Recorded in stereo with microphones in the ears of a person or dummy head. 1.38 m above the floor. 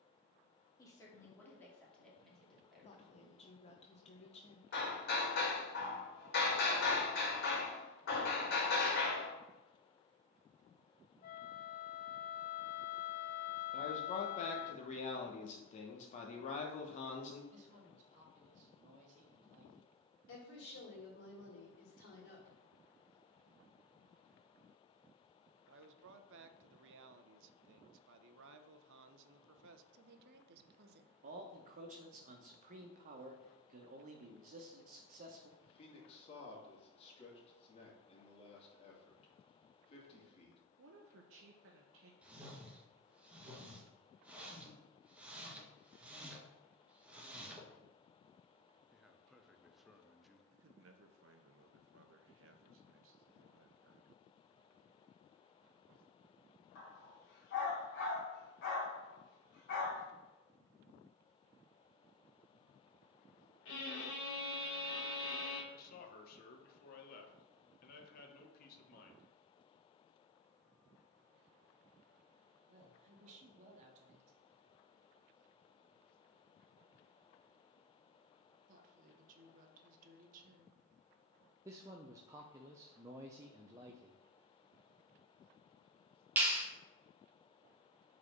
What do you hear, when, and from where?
0.8 s a woman speaking: 20° left (ahead or behind), 2 m; by 3.3 s 5° right (ahead or behind), 3 m
2.8 s a woman speaking: 30° left (ahead or behind), 0.9 m
4.7 s hammering: 55° left (ahead or behind), 1.8 m
11.2 s a flute: 50° left (ahead or behind), 0.6 m
13.7 s a man speaking: 40° left (ahead or behind), 1.0 m
17.5 s a man speaking: 40° right (ahead or behind), 2 m
20.3 s a woman speaking: 70° left (ahead or behind), 1.9 m
25.7 s a man speaking: 70° right (ahead or behind), 0.7 m
29.9 s a woman speaking: 55° right (ahead or behind), 0.9 m
31.2 s a man speaking: 45° right (ahead or behind), 0.9 m
35.6 s a man speaking: 35° left (ahead or behind), 2 m
40.8 s a woman speaking: 65° right (ahead or behind), 0.7 m
42.2 s a whoosh: 5° right (ahead or behind), 1.3 m
48.9 s a man speaking: centre (ahead or behind), 0.7 m
50.5 s a man speaking: 70° right (ahead or behind), 0.7 m
56.8 s a dog barking: 60° left (ahead or behind), 2.5 m
63.6 s a violin: 75° left (ahead or behind), 2 m
65.7 s a man speaking: 55° left (ahead or behind), 1.4 m
72.7 s a woman speaking: 40° right (ahead or behind), 1.7 m
78.7 s a woman speaking: 50° right (ahead or behind), 1.1 m
81.7 s a man speaking: 15° right (ahead or behind), 0.6 m
86.4 s a clap: 10° right (ahead or behind), 1.2 m